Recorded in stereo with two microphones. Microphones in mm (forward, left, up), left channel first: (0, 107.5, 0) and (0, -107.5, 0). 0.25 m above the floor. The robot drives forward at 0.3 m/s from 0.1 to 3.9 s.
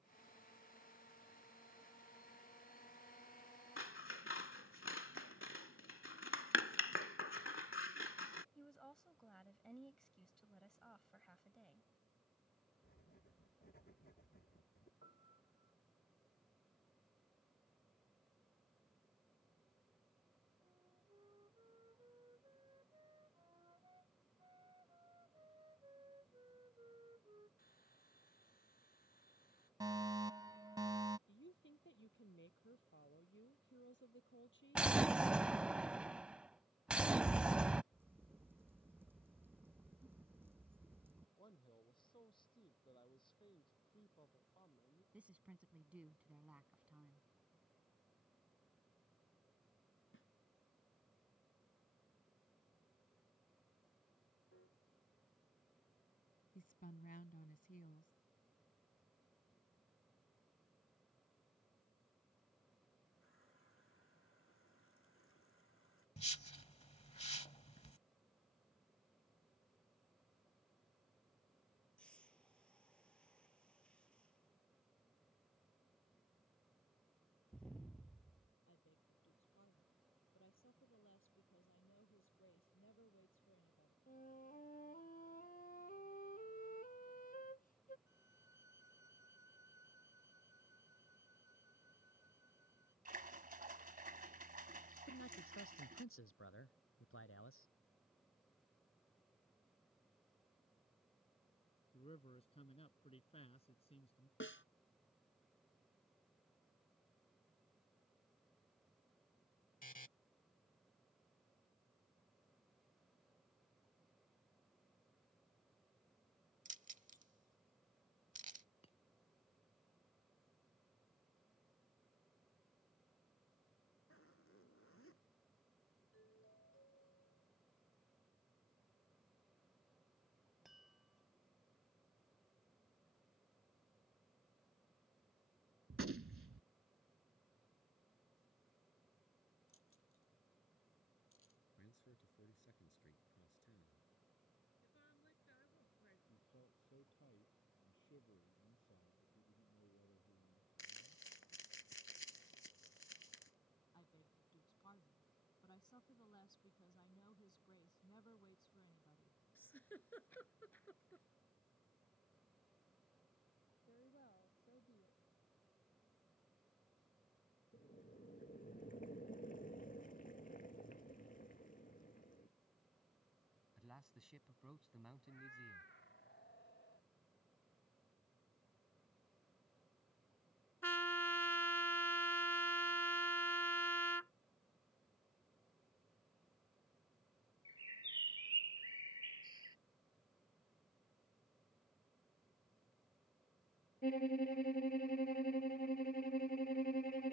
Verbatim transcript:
He was also glad of any excuse to let us off for half a day. Do you think that you can make her follow you, Heroes of the Colchi? One hill was so steep that I was fain to creep up upon them. This is principally due to their lack of time. He spun round on his heels. I beg the Duke's pardon, but I suffer the less because I know his grace never waits for anybody. Put not your trust in princes, brother, replied Alice. The river is coming up pretty fast, it seems to me. Transfer to forty-second Street, crosstown. If I'm like that, I won't break. He felt so tight and shivery inside that he didn't know whether he wanted to run. I beg the Duke's pardon, but I suffer the less because I know his grace never waits for anybody. Very well, so be it. At last the ship approached the mountain museum.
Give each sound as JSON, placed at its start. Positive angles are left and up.
{"t": 3.8, "sound": "scissors", "side_deg": 80}
{"t": 8.6, "sound": "a woman speaking", "side_deg": 5}
{"t": 12.8, "sound": "writing", "side_deg": 45}
{"t": 15.0, "sound": "a piano", "side_deg": 55}
{"t": 20.6, "sound": "a flute", "side_deg": -25}
{"t": 27.6, "sound": "a bell", "side_deg": 45}
{"t": 29.8, "sound": "a fire alarm", "side_deg": -15}
{"t": 31.3, "sound": "a woman speaking", "side_deg": 60}
{"t": 34.8, "sound": "an explosion", "side_deg": -5}
{"t": 37.9, "sound": "a crack", "side_deg": -10}
{"t": 41.4, "sound": "a man speaking", "side_deg": 20}
{"t": 45.1, "sound": "a woman speaking", "side_deg": -5}
{"t": 50.1, "sound": "a snare drum", "side_deg": 65}
{"t": 54.5, "sound": "a piano", "side_deg": 70}
{"t": 56.5, "sound": "a woman speaking", "side_deg": 40}
{"t": 63.2, "sound": "a running tap", "side_deg": 80}
{"t": 66.2, "sound": "a whoosh", "side_deg": 30}
{"t": 72.0, "sound": "breathing", "side_deg": 5}
{"t": 78.7, "sound": "a woman speaking", "side_deg": 70}
{"t": 84.1, "sound": "a flute", "side_deg": 40}
{"t": 88.1, "sound": "a violin", "side_deg": 55}
{"t": 93.0, "sound": "a splash", "side_deg": -40}
{"t": 95.0, "sound": "a man speaking", "side_deg": 80}
{"t": 101.9, "sound": "a man speaking", "side_deg": 30}
{"t": 104.4, "sound": "a snare drum", "side_deg": 65}
{"t": 109.8, "sound": "a buzzer", "side_deg": 40}
{"t": 116.7, "sound": "keys jangling", "side_deg": -35}
{"t": 118.8, "sound": "breaking glass", "side_deg": 25}
{"t": 124.1, "sound": "a zipper", "side_deg": 85}
{"t": 126.1, "sound": "a doorbell", "side_deg": 70}
{"t": 130.7, "sound": "a chime", "side_deg": 0}
{"t": 135.9, "sound": "a gunshot", "side_deg": -75}
{"t": 139.7, "sound": "keys jangling", "side_deg": 80}
{"t": 141.8, "sound": "a man speaking", "side_deg": 60}
{"t": 144.8, "sound": "a woman speaking", "side_deg": 60}
{"t": 146.3, "sound": "a man speaking", "side_deg": 65}
{"t": 150.8, "sound": "crumpling", "side_deg": 80}
{"t": 153.9, "sound": "a woman speaking", "side_deg": 20}
{"t": 159.6, "sound": "a giggle", "side_deg": 10}
{"t": 163.9, "sound": "a woman speaking", "side_deg": 50}
{"t": 167.7, "sound": "boiling", "side_deg": 40}
{"t": 173.8, "sound": "a man speaking", "side_deg": 0}
{"t": 175.3, "sound": "a cat meowing", "side_deg": 55}
{"t": 180.8, "sound": "a trumpet", "side_deg": 10}
{"t": 187.7, "sound": "a bird", "side_deg": -20}
{"t": 194.0, "sound": "a violin", "side_deg": 45}